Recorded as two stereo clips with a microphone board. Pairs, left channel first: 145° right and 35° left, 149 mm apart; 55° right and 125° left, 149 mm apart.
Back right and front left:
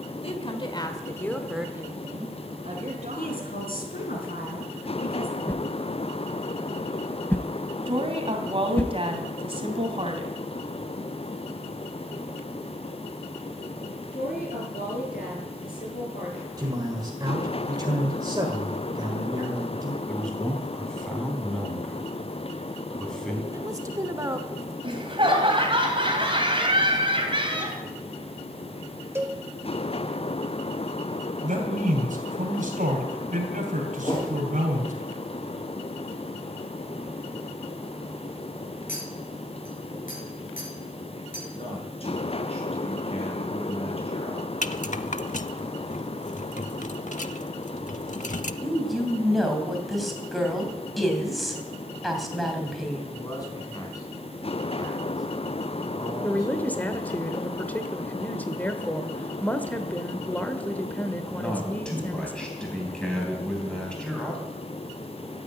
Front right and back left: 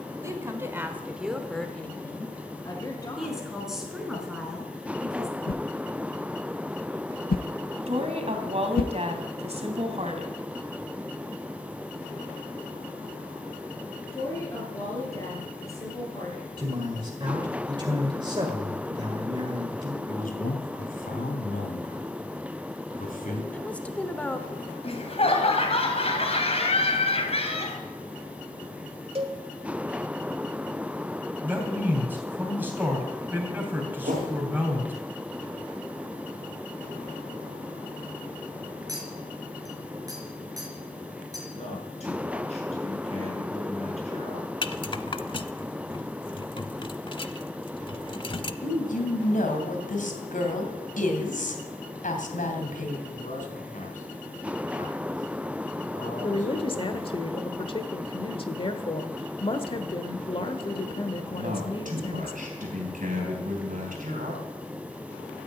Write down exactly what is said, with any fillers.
We've come to ask if you have heard anything of your dog. He is called Spermophile. Story of Wally Dad, the Simple-Hearted. Story of Wally Dad, the Simple-Hearted. Two miles out, he turned suddenly down a narrow, deep road. It must have been about... That means, from the start, an effort to secure balance. Not too much to the can Do you know what this girl is? Asked Madame Payne. The religious attitude of a particular community, therefore, must have been largely dependent on its needs and its... Too much to be candid with last year.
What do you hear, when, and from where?
0.2 s a woman speaking: 175° right, 2 m; by 3.6 s 5° left, 3 m
3.2 s a woman speaking: 150° right, 4 m
5.5 s a whoosh: 65° right, 0.6 m
7.9 s a woman speaking: 85° left, 2.5 m
14.1 s a woman speaking: 125° right, 6.5 m
16.6 s a man speaking: 85° left, 1.9 m
20.1 s a man speaking: 60° right, 3.5 m
23.5 s a woman speaking: 10° left, 1.2 m
24.8 s laughter: 15° right, 3 m
29.1 s a cowbell: 100° left, 1.7 m
31.4 s a man speaking: 50° left, 3 m
34.0 s a whoosh: 160° left, 4 m
38.9 s a clink: 170° right, 4.5 m
41.5 s a man speaking: 100° right, 7 m
44.6 s a rattle: 110° right, 0.6 m
48.6 s a woman speaking: 55° right, 3 m
53.1 s a man speaking: 80° right, 4 m
56.2 s a woman speaking: 75° right, 1.2 m
61.3 s a man speaking: 130° left, 3.5 m